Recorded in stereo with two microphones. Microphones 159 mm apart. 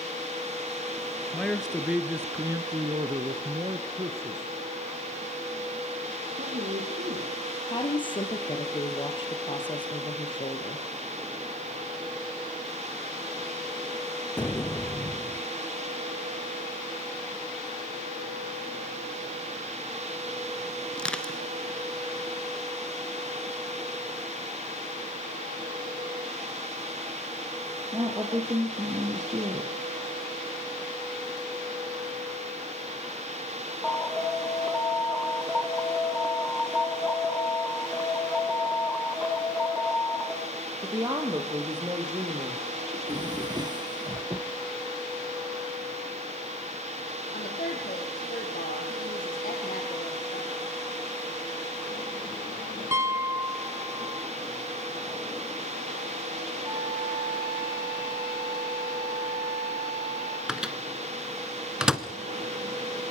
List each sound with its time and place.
1.3 s a man speaking: 5° left (ahead or behind), 1.6 m; by 4.5 s 40° right (ahead or behind), 2 m
6.4 s a woman speaking: 75° right (ahead or behind), 6 m
7.7 s a woman speaking: 30° left (ahead or behind), 3 m
14.4 s an explosion: 15° left (ahead or behind), 0.6 m
20.9 s crushing: 5° left (ahead or behind), 1.1 m
27.9 s a woman speaking: 30° right (ahead or behind), 2.5 m
33.8 s an alarm: centre (ahead or behind), 1.0 m
40.8 s a woman speaking: 25° right (ahead or behind), 4 m
42.9 s a drawer: 30° right (ahead or behind), 1.4 m
47.3 s a woman speaking: 65° left (ahead or behind), 5.5 m
52.9 s a piano: 20° right (ahead or behind), 0.7 m
56.6 s a flute: 20° right (ahead or behind), 2.5 m
60.5 s a microwave: 5° right (ahead or behind), 1.1 m